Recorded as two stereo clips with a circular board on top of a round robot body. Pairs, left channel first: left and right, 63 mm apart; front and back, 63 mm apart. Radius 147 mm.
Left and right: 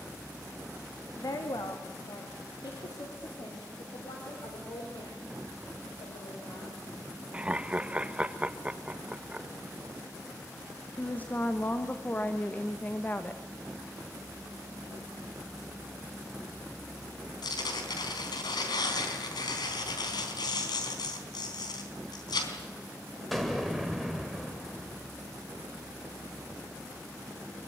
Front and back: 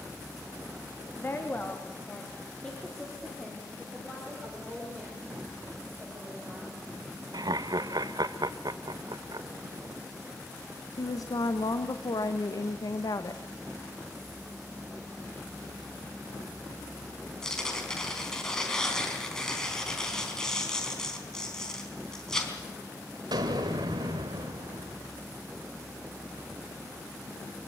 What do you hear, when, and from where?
1.2 s a woman speaking: 55° left, 2.5 m; by 7.2 s 95° left, 8.5 m
7.3 s laughter: 165° right, 1.2 m
11.0 s a woman speaking: 25° left, 1.3 m
17.4 s tearing paper: 80° left, 3.5 m
23.3 s an explosion: straight behind, 1.2 m